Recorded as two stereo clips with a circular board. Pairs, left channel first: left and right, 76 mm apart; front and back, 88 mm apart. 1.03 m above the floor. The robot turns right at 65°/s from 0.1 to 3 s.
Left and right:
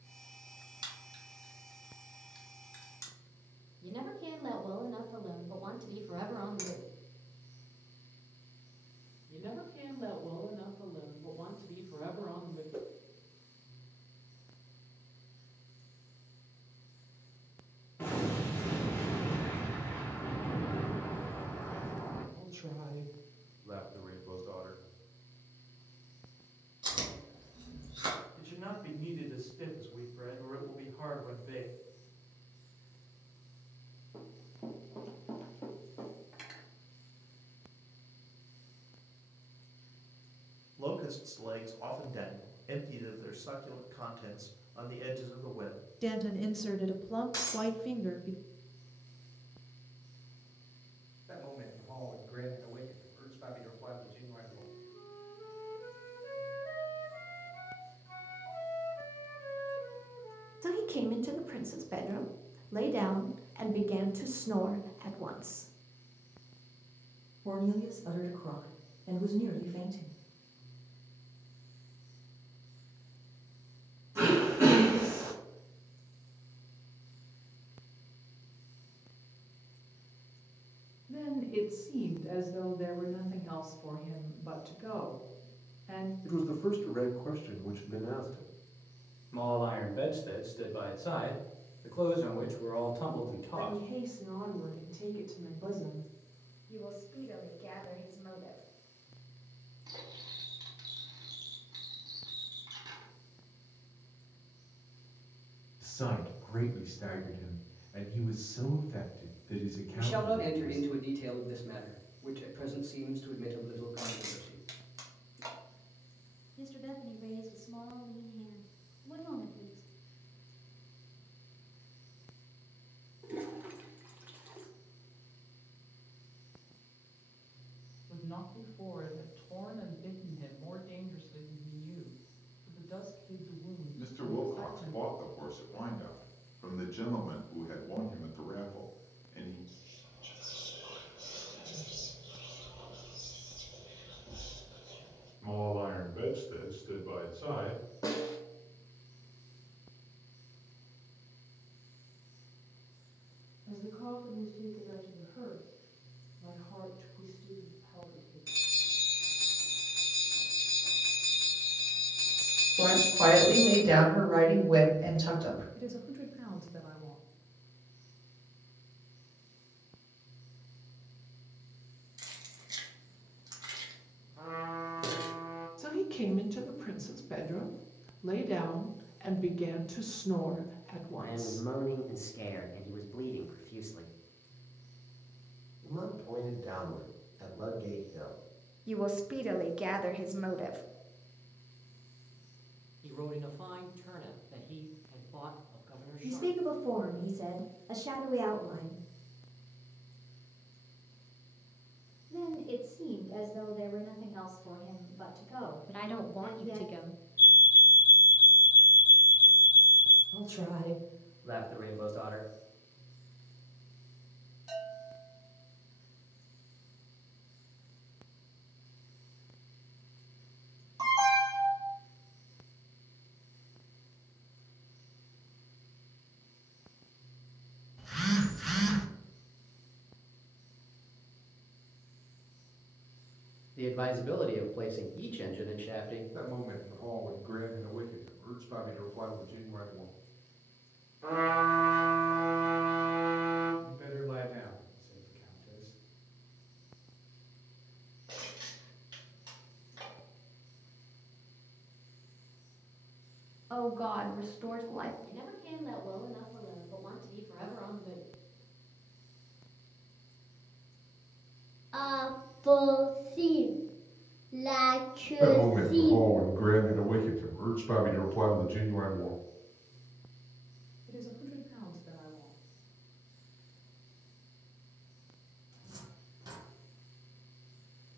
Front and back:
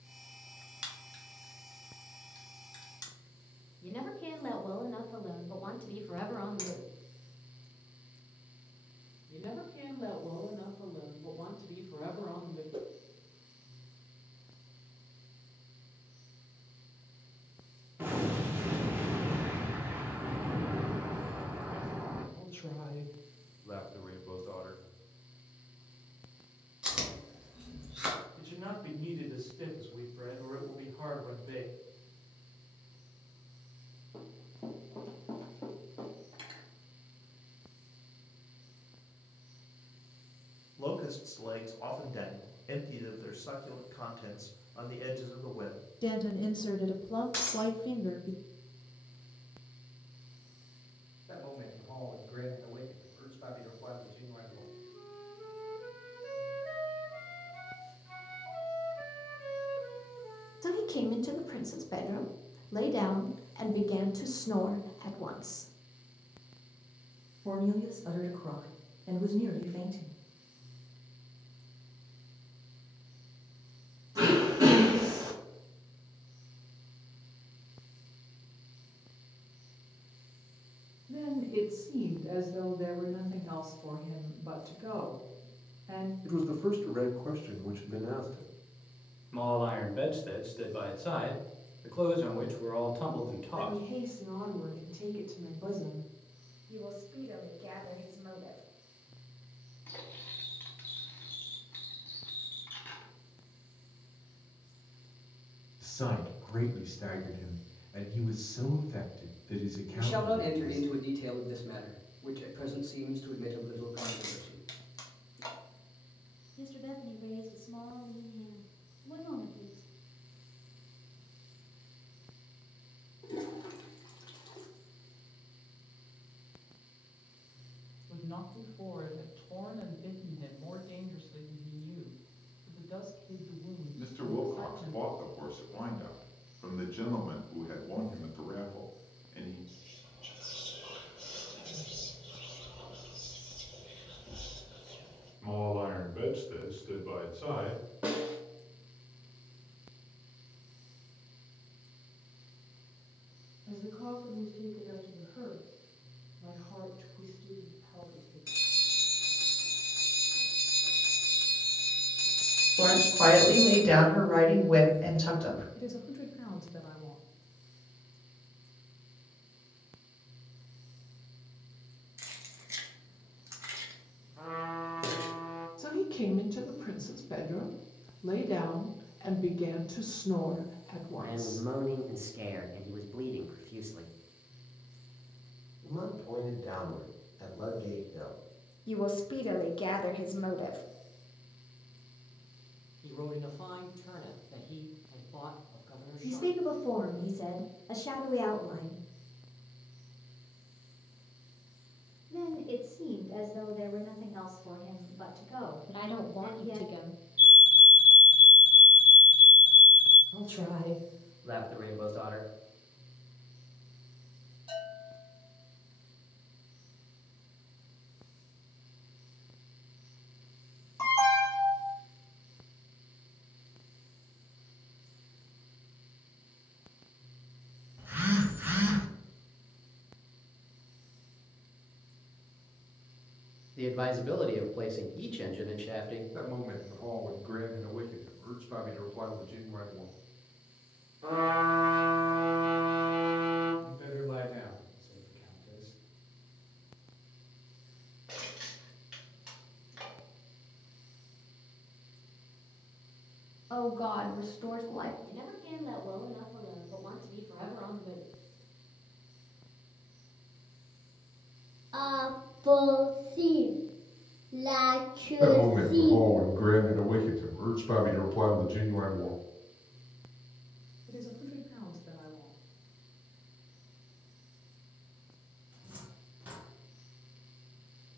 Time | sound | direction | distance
0.8 | a crack | 100° right | 1.0 m
3.8 | a woman speaking | 75° right | 0.8 m
6.6 | a finger snap | 40° right | 1.0 m
9.3 | a woman speaking | 45° right | 1.4 m
12.7 | a whoosh | 155° right | 0.6 m
18.0 | an explosion | 125° left | 0.8 m
22.3 | a man speaking | 55° right | 0.6 m
26.8 | chewing | 100° right | 0.9 m
28.4 | a man speaking | 145° right | 1.8 m
34.1 | running footsteps | 90° right | 1.4 m
36.3 | cutlery clinking | 170° right | 0.9 m
40.8 | a man speaking | 50° right | 0.6 m
46.0 | a woman speaking | 5° left | 0.6 m
47.3 | breaking glass | 65° left | 1.5 m
51.3 | a man speaking | 15° right | 1.6 m
54.5 | a flute | 90° left | 0.8 m
60.6 | a woman speaking | 35° right | 0.6 m
67.5 | a woman speaking | 110° right | 0.7 m
74.2 | throat clearing | 140° right | 1.4 m
81.1 | a woman speaking | 165° right | 0.7 m
86.2 | a man speaking | 130° left | 1.0 m
89.3 | a man speaking | 75° left | 1.1 m
93.5 | a woman speaking | 115° right | 1.7 m
96.7 | a woman speaking | 145° left | 1.0 m
99.9 | cutlery clinking | 65° right | 0.6 m
105.8 | a man speaking | 35° left | 1.4 m
109.9 | a man speaking | 40° right | 1.4 m
114.0 | crushing | 45° right | 0.7 m
116.6 | a woman speaking | 5° left | 0.8 m
123.2 | a toilet flushing | 25° right | 0.6 m
128.1 | a woman speaking | 25° left | 1.2 m
134.0 | a man speaking | 55° left | 1.0 m
139.7 | whispering | 90° right | 1.7 m
145.4 | a man speaking | 105° right | 1.9 m
148.0 | a snare drum | 110° left | 0.9 m
153.7 | a woman speaking | 80° right | 1.8 m
158.5 | a bell | 125° right | 2.0 m
162.8 | a woman speaking | 80° right | 1.6 m
165.8 | a woman speaking | 40° right | 0.5 m
172.2 | keys jangling | 120° right | 0.7 m
174.4 | a trumpet | 100° right | 0.6 m
175.8 | a woman speaking | 5° left | 0.7 m
181.2 | a man speaking | 125° left | 0.6 m
185.8 | a man speaking | 45° right | 1.4 m
188.9 | a woman speaking | 15° right | 0.6 m
193.0 | a man speaking | 25° right | 0.7 m
196.2 | a woman speaking | 50° right | 0.6 m
202.3 | a woman speaking | 50° right | 1.5 m
205.9 | a woman speaking | 15° left | 0.6 m
207.4 | a fire alarm | 115° right | 1.8 m
210.3 | a man speaking | 125° right | 1.0 m
214.7 | a bell | 175° right | 1.1 m
221.0 | an alarm | 60° right | 1.2 m
228.0 | a phone buzzing | 175° left | 0.5 m
233.8 | a man speaking | 65° left | 0.7 m
236.3 | a man speaking | 105° right | 1.2 m
241.2 | a trumpet | 160° right | 1.6 m
243.8 | a man speaking | 30° right | 1.3 m
248.3 | crushing | 95° right | 1.7 m
253.7 | a woman speaking | 20° right | 1.0 m
255.2 | a woman speaking | 170° right | 1.5 m
261.9 | singing | 175° right | 0.8 m
265.4 | a man speaking | 25° left | 1.4 m
271.1 | a woman speaking | 40° right | 1.6 m
275.7 | a cupboard door | 110° right | 1.0 m